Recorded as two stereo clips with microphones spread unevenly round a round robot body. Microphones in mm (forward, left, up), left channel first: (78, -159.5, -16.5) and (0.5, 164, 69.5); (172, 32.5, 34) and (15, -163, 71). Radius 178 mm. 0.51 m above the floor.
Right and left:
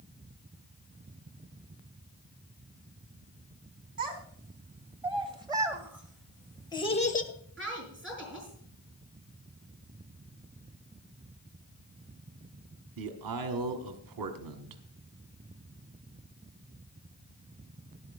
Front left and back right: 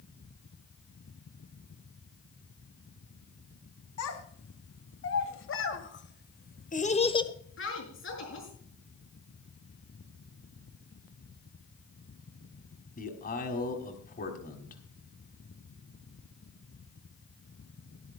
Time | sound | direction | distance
4.0 | a child speaking | 40° left | 3 m
7.6 | a woman speaking | 15° left | 6 m
13.0 | a man speaking | 85° left | 1.4 m